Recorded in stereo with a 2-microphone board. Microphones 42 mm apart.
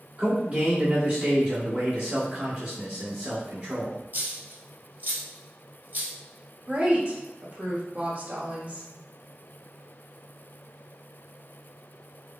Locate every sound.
0.2 s a man speaking: 35° right (ahead or behind), 1.5 m
4.1 s a dropped coin: 45° right (ahead or behind), 1.3 m
6.7 s a woman speaking: 35° right (ahead or behind), 0.9 m